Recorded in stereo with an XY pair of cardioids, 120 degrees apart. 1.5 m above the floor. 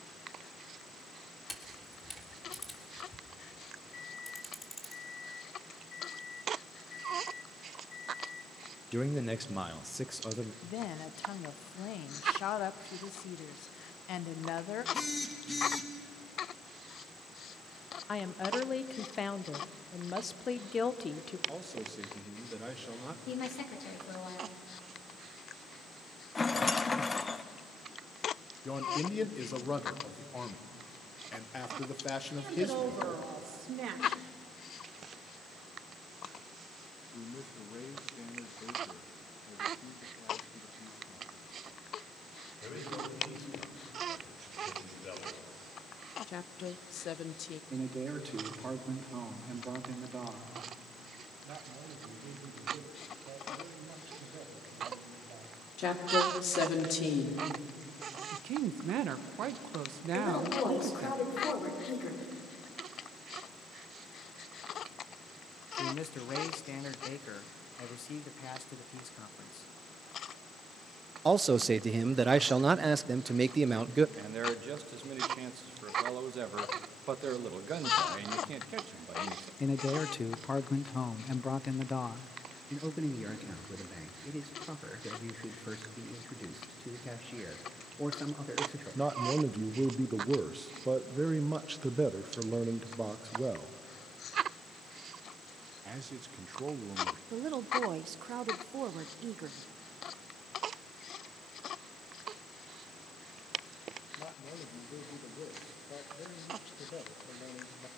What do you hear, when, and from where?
1.5 s a camera shutter: 10° left, 3.5 m
3.9 s a microwave: 40° left, 1.5 m
8.9 s a man speaking: 5° right, 0.7 m
10.6 s a woman speaking: 65° left, 0.8 m
14.9 s a phone buzzing: 20° left, 3 m
18.1 s a woman speaking: 30° left, 1.0 m
21.5 s a man speaking: 10° right, 2 m
23.3 s a woman speaking: 65° left, 3 m
26.4 s a rattle: 20° left, 0.8 m
28.6 s a man speaking: 25° left, 1.5 m
32.4 s a woman speaking: 65° right, 3 m
37.1 s a man speaking: 35° left, 1.3 m
42.6 s a man speaking: 45° left, 9 m
46.3 s a woman speaking: 55° left, 0.8 m
47.7 s a man speaking: 35° right, 2.5 m
51.4 s a man speaking: 70° right, 3.5 m
55.8 s a woman speaking: 65° left, 3.5 m
58.3 s a woman speaking: 65° right, 1.1 m
60.1 s a woman speaking: 65° left, 6 m
65.7 s a man speaking: 50° left, 1.0 m
71.2 s a man speaking: 30° right, 0.5 m
74.2 s a man speaking: 55° right, 1.2 m
79.6 s a man speaking: 25° left, 0.7 m
82.7 s a man speaking: straight ahead, 1.3 m
89.0 s a man speaking: 20° right, 0.7 m
95.8 s a man speaking: 30° right, 0.7 m
97.3 s a woman speaking: 60° right, 0.8 m
104.2 s a man speaking: 50° left, 1.8 m